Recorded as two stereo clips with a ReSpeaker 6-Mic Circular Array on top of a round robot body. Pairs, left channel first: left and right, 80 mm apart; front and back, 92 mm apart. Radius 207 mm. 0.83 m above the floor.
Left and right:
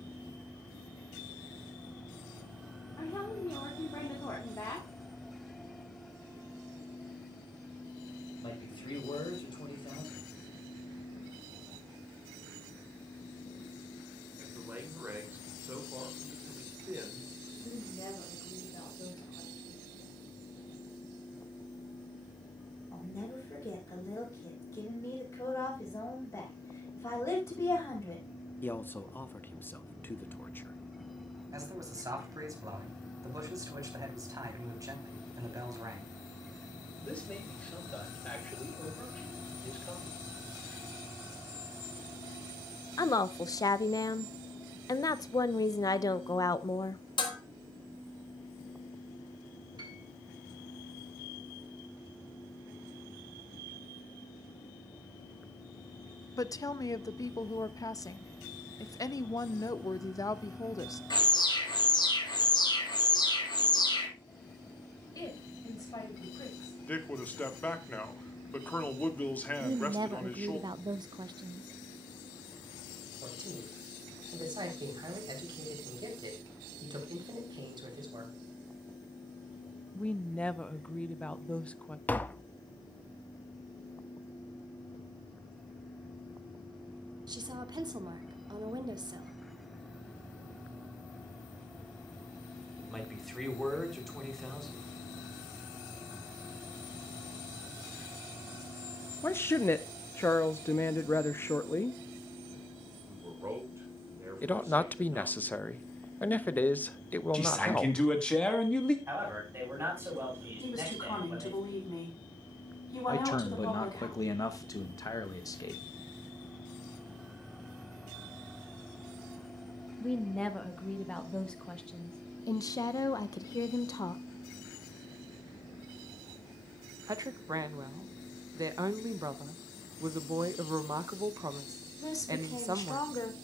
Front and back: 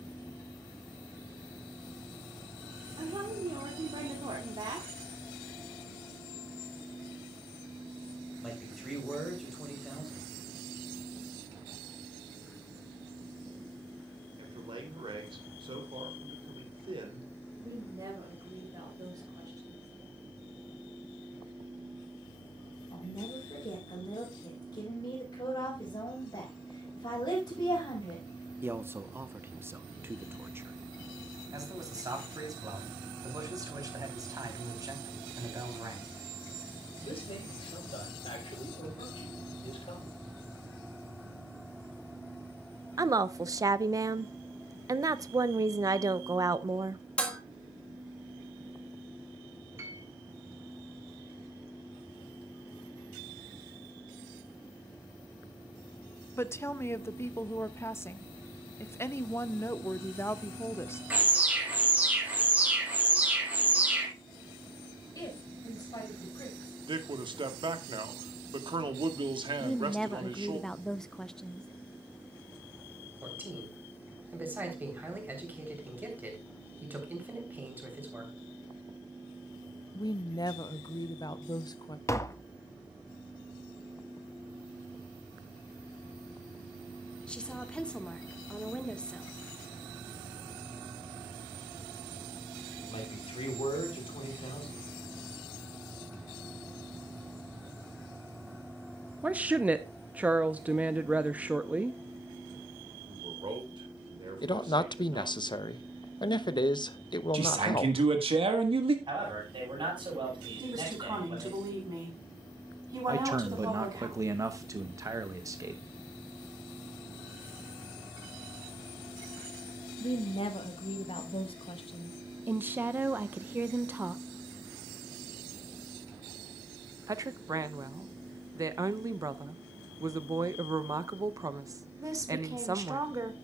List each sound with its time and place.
3.0 s a woman speaking: 145° left, 2.5 m
8.4 s a man speaking: 90° left, 4.5 m
14.4 s a man speaking: 155° right, 3 m
17.6 s a woman speaking: 130° left, 7 m
22.9 s a woman speaking: 45° left, 4.5 m
28.6 s a man speaking: 135° left, 1.0 m
31.5 s a man speaking: 130° right, 3.5 m
37.0 s a man speaking: 20° left, 3.5 m
43.0 s a woman speaking: 130° left, 0.7 m
47.2 s dishes clattering: 75° left, 1.9 m
49.8 s a piano: 120° right, 1.7 m
56.4 s a woman speaking: 55° left, 0.8 m
61.1 s an alarm: 110° left, 3.5 m
65.2 s a woman speaking: 45° left, 5.5 m
66.9 s a man speaking: 160° left, 1.5 m
69.6 s a woman speaking: 80° right, 0.5 m
73.2 s a man speaking: 110° right, 3.5 m
80.0 s a woman speaking: 20° left, 0.8 m
82.1 s tapping: 35° left, 0.9 m
87.3 s a woman speaking: 75° right, 1.6 m
92.9 s a man speaking: straight ahead, 3.5 m
99.2 s a woman speaking: 120° left, 0.8 m
103.1 s a man speaking: 145° right, 3.5 m
104.4 s a man speaking: 25° left, 0.8 m
107.3 s a man speaking: 170° left, 1.6 m
109.1 s a man speaking: 150° right, 6 m
110.6 s a woman speaking: 130° left, 7 m
113.1 s a man speaking: 130° left, 0.9 m
120.0 s a woman speaking: 10° left, 1.4 m
122.5 s a woman speaking: 115° left, 0.6 m
127.1 s a woman speaking: 130° right, 0.8 m
132.0 s a woman speaking: 130° left, 1.9 m